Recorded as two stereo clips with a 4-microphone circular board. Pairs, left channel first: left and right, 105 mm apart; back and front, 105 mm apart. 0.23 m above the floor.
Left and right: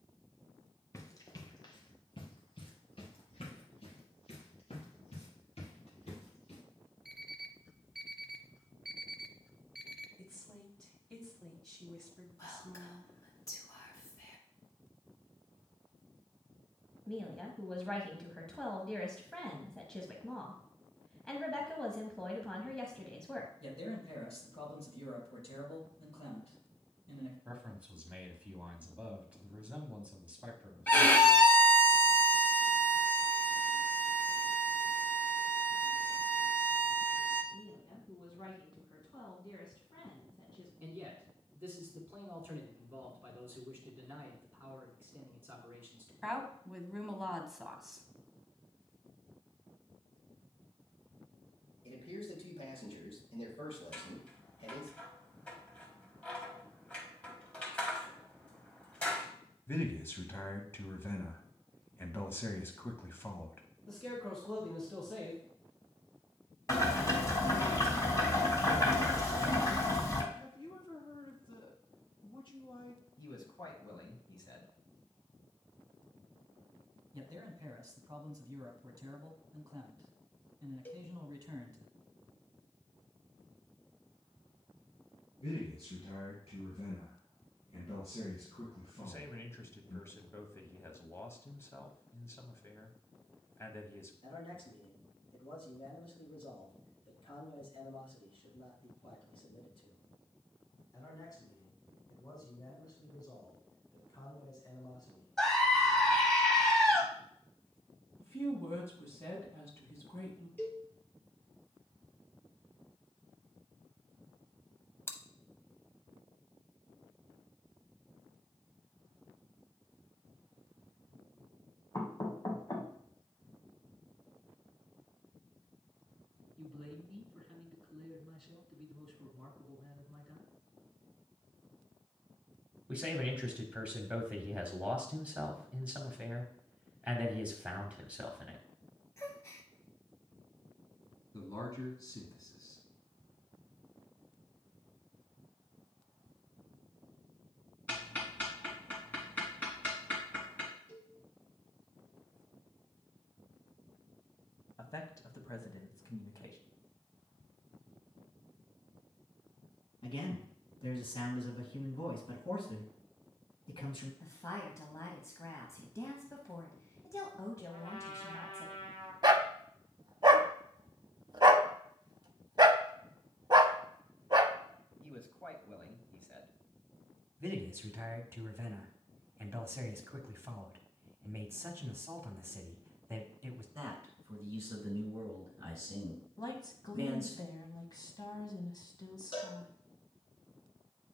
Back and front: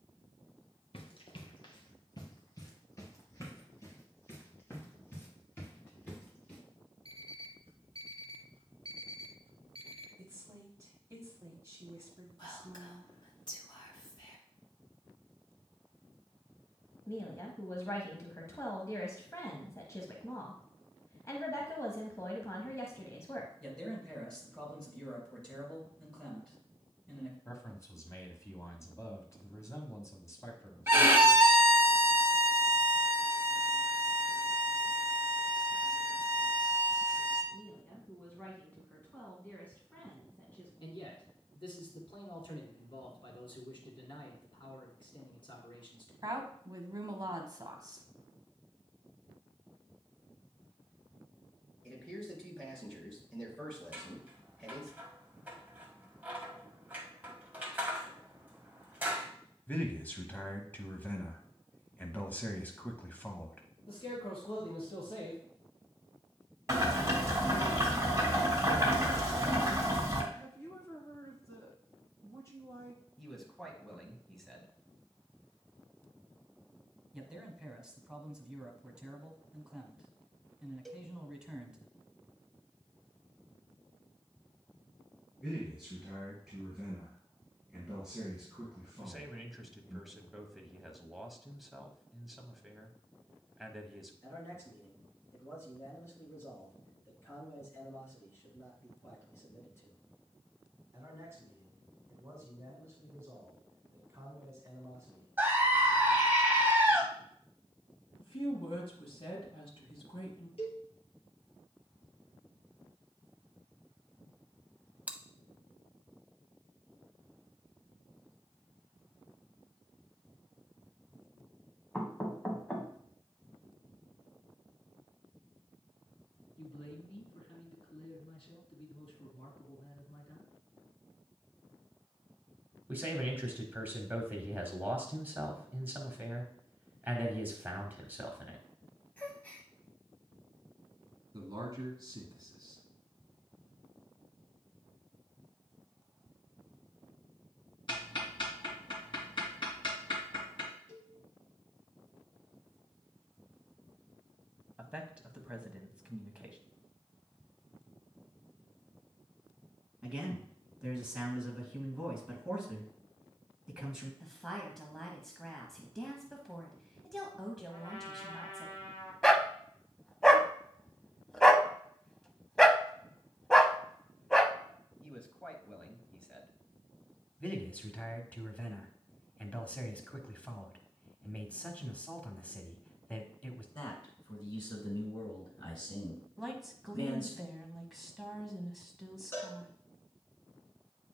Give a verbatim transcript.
It's late, it's late, she whispered with a smile. Welcome to our fair. Amelia, who was writing to her twelve dearest friends at Chiswick Mall, and Rebecca was employed upon her yesterday's work. Yet there in Paris, the problems of Europe were terrible and clement. And an reference was made a few lines above to the resemblance of the spectre of Amelia, who was writing to her twelve dearest friends at Chiswick. And yet, this is the plain alternative involved by those who wish to deny it the power of extending its operations to Kraut with remoulade sauce. It appears the two passengers, in their first lesson, had ins- Vitiges retired to Ravenna, and Belisarius quickly followed. The Scarecrow's clothing was still safe. Have you ever heard of the Would You Like? He was quite willing, he said. Yet there in Paris, the problems of Europe were terrible and clement, and an occasional return to Vitiges retired to Ravenna, and Belisarius quickly followed. You say of an interested person both that he has lost himself in some affair, and that he is... At our next meeting, it was unanimously resolved that Conway's animosity should not be quietly submitted to. At our next meeting, it was unanimously resolved that Conway's animosity... Few words were said as to his great... You blame me for having declared myself to be the most remarkable man of my time? We say of an interested person both that he has lost himself in some affair, and that he has found himself in it. The larger synthesis. Effect of the President's communication. Again, there is a sound as of a human voice, but hoarser. It comes from... The fire delighted Scraps, who danced before it, until Ojo wanted she might say... He was quite willing, he said. Vitiges retired to Ravenna, and Belisarius quickly followed, and made such an assault on the city that it was... That, for the use of the new world, I sing. Lights gleam there like stars in a still sky.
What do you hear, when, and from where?
0.9 s running footsteps: 150° left, 1.4 m; by 6.6 s 105° left, 4.5 m
7.0 s an alarm clock: straight ahead, 1.8 m
10.2 s a woman speaking: 10° left, 1.2 m
12.4 s whispering: 140° left, 3.5 m
17.1 s a woman speaking: 165° left, 1.1 m
23.6 s a man speaking: 100° left, 4 m
27.4 s a man speaking: 155° right, 1.5 m
30.9 s a violin: 40° left, 1.0 m
37.5 s a woman speaking: 110° left, 2 m
40.8 s a man speaking: 155° right, 2.5 m
46.2 s a woman speaking: 5° right, 1.2 m
51.8 s a man speaking: 100° left, 3.5 m
53.9 s scissors: 40° left, 1.5 m
59.7 s a man speaking: 125° left, 1.0 m
63.9 s a man speaking: 175° left, 3 m
66.7 s boiling: 50° left, 2 m
70.3 s a woman speaking: 120° left, 2.5 m
73.2 s a man speaking: 95° left, 1.5 m
77.1 s a man speaking: 80° right, 1.3 m
80.8 s a cowbell: 95° left, 0.7 m
85.4 s a man speaking: 90° left, 3.5 m
89.0 s a man speaking: 85° left, 1.0 m
94.2 s a man speaking: 115° left, 4 m
100.9 s a man speaking: 55° left, 1.9 m
105.4 s a scream: 15° left, 1.6 m
108.2 s a woman speaking: 150° left, 4.5 m
110.6 s a cowbell: 160° left, 1.8 m
115.1 s chewing: 60° left, 0.7 m
121.9 s knocking: 110° left, 1.6 m
126.6 s a man speaking: straight behind, 3 m
132.9 s a man speaking: 35° right, 1.0 m
139.2 s a gasp: 120° left, 1.1 m
141.3 s a man speaking: 45° left, 1.9 m
147.9 s ticking: 160° left, 2.5 m
150.9 s a cowbell: 140° left, 1.2 m
154.8 s a man speaking: 70° left, 1.1 m
160.0 s a man speaking: 80° left, 3 m
164.2 s a woman speaking: 95° left, 1.0 m
167.7 s a trumpet: 120° left, 4 m
169.2 s a dog barking: 100° right, 0.5 m
175.0 s a man speaking: 130° left, 1.0 m
177.4 s a man speaking: 120° right, 1.0 m
183.8 s a man speaking: 145° right, 2.5 m
186.4 s a woman speaking: 85° left, 1.5 m
189.3 s a cowbell: 115° left, 1.5 m